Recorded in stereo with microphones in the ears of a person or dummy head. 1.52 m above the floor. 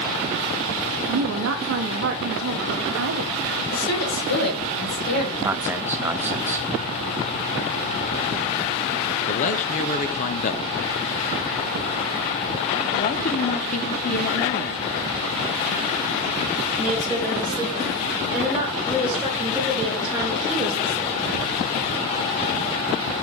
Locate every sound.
1.1 s a woman speaking: 75° right (ahead or behind), 0.9 m
3.7 s a woman speaking: 85° left, 1.9 m
5.4 s a man speaking: 10° right (ahead or behind), 0.5 m
9.3 s a man speaking: 35° left (ahead or behind), 0.6 m
12.9 s a woman speaking: 40° left (ahead or behind), 0.8 m
16.8 s a woman speaking: 5° right (ahead or behind), 2.5 m